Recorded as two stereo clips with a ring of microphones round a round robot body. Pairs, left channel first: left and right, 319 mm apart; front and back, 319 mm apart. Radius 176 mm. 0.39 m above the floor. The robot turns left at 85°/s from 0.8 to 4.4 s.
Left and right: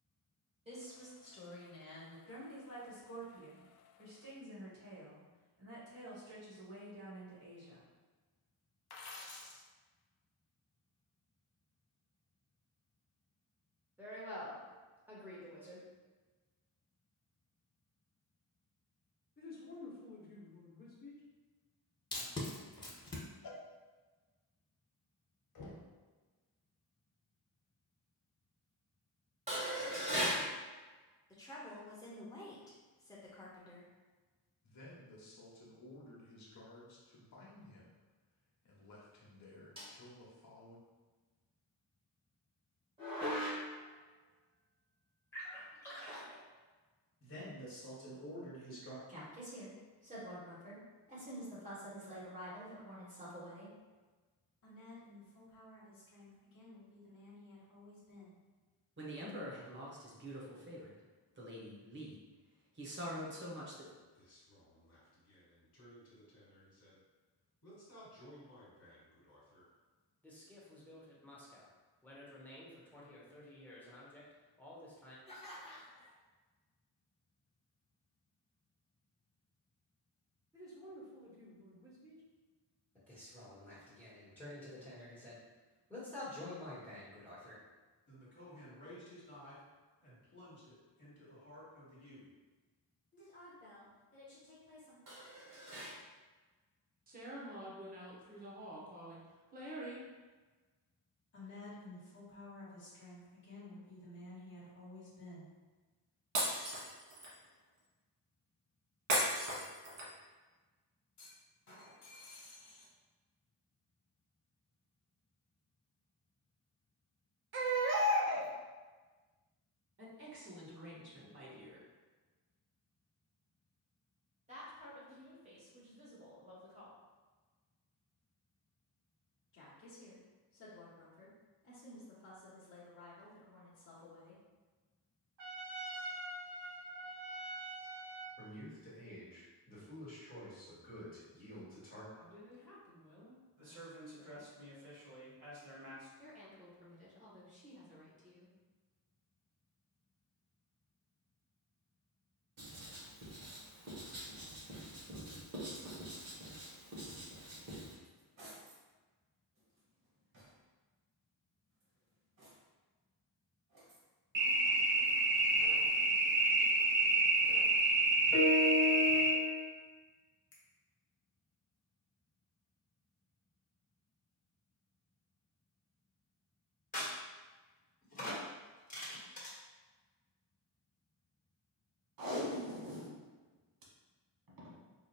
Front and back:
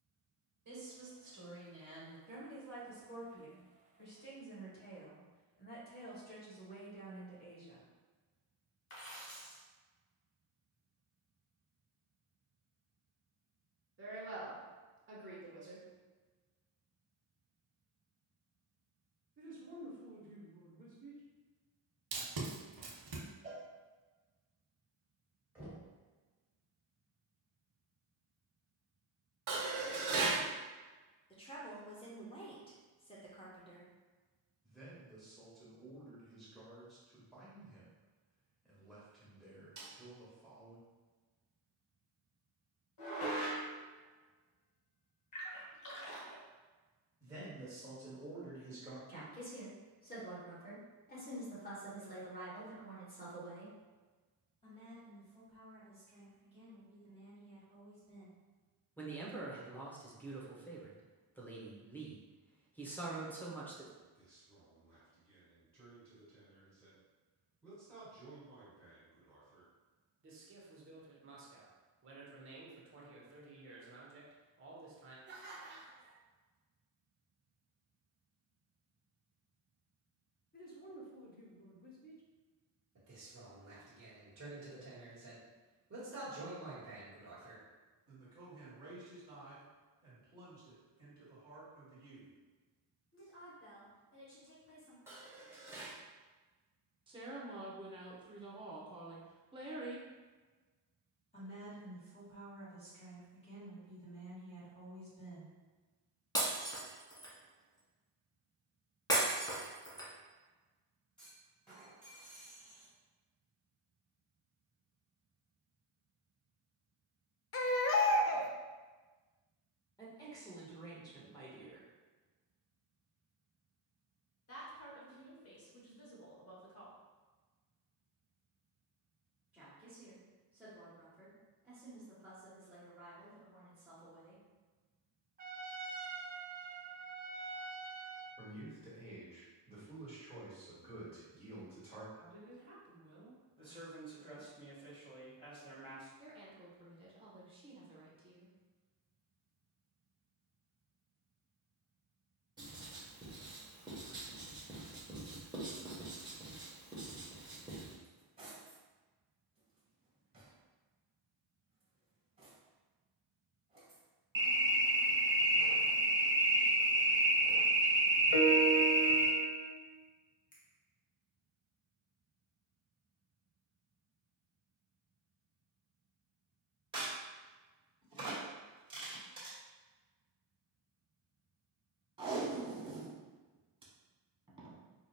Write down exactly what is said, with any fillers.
This was the story, man. Drunk is like a scorpion, her sting's in her tail, and that tail stretches away down into Asia. Very well, agreed the wizard. It is wonderful of you, Lord Wisby. The trouble was in the weight, said the carpenter. Then the Sultan ordered his guards to bind him and left him there till the following. Then the Sultan ordered his guard. Count is here, said Lord Rufford, as soon as the fuss of his late arrival had worn itself away. Ahmed, in the full power of his strength, again will be the man he had always been. When the Emperor had lost his beautiful favorite, the Lady Li, he sorrowed so much that... This Ron laughed again and turning to the tender and said, "Wilt thou join my band, good Arthur?" This skiff was built at Moscow, where it remained for twenty or thirty years, an object all this time... It is wonderful of you, Lord Wisby. At this Ron laughed again and turning to the tender and said, "Wilt thou join my band, good Arthur?" Then the Kohen raised his knife and plunged it into the heart of the youth. It is odd, Belle, that it should take place on... Sarah Maud went out through the hall, calling, "Larry!" Ahmed, in the full power of his strength, again would be the man he had always been. An excellent arrangement, my dear. That part of the human face which is visible above the collar. Jack is here, said Lord Rufford, as soon as the fuss of his late arrival had worn itself away. From youth to age, the foolish choice of good yield to tar. How did it happen, Will? The servants addressed me officially as their master. Your aunt will permit it, although she has a right to you.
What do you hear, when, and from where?
0.7 s a woman speaking: 160° right, 1.7 m; by 2.2 s 85° left, 1.7 m
2.3 s a woman speaking: 125° left, 1.4 m; by 7.9 s 55° right, 1.4 m
8.9 s a dropped coin: 60° left, 0.9 m
14.0 s a woman speaking: 170° right, 1.3 m
19.4 s a man speaking: 130° left, 1.0 m
22.1 s tape being pulled: 165° left, 1.0 m
23.4 s a cowbell: 115° left, 0.7 m
25.6 s knocking: 95° left, 1.2 m
29.5 s dishes clattering: 160° right, 1.3 m
31.3 s a woman speaking: 35° left, 0.8 m
34.6 s a man speaking: 90° left, 1.1 m
39.8 s a snare drum: 160° right, 1.5 m
43.0 s dishes clattering: 15° right, 1.5 m
45.3 s a splash: 10° left, 1.0 m
47.2 s a man speaking: 105° left, 1.6 m
49.1 s a woman speaking: 40° right, 1.6 m
54.6 s a woman speaking: 70° left, 1.4 m
59.0 s a man speaking: 80° right, 0.9 m
64.0 s a man speaking: 85° left, 1.9 m
70.2 s a man speaking: 170° left, 1.0 m
75.3 s laughter: 150° left, 1.2 m
80.5 s a man speaking: 20° right, 0.8 m
83.0 s a man speaking: 170° left, 1.4 m
88.1 s a man speaking: 110° left, 1.7 m
93.1 s a woman speaking: 35° left, 1.2 m
95.1 s dishes clattering: 100° right, 1.1 m
97.1 s a woman speaking: 120° right, 0.8 m
101.3 s a woman speaking: 60° left, 1.5 m
106.3 s breaking glass: 80° right, 1.2 m
111.2 s a clunk: 85° left, 1.7 m
117.5 s a baby crying: 45° right, 0.5 m
120.0 s a woman speaking: 70° right, 1.3 m
124.5 s a woman speaking: 25° right, 1.3 m
129.5 s a woman speaking: 95° left, 1.2 m
135.4 s a trumpet: 115° right, 0.7 m
138.4 s a man speaking: 55° left, 1.5 m
142.1 s a woman speaking: 170° left, 1.6 m
143.6 s a man speaking: 70° right, 1.8 m
146.2 s a woman speaking: 125° right, 1.1 m
152.6 s writing: 105° right, 1.2 m
158.0 s cutlery clinking: 105° right, 1.6 m
164.3 s an alarm: 110° right, 0.6 m
168.3 s a piano: 5° left, 0.6 m
170.5 s a finger snap: 55° left, 1.1 m
176.9 s a crack: 125° left, 1.4 m
182.2 s tape being pulled: 105° right, 1.2 m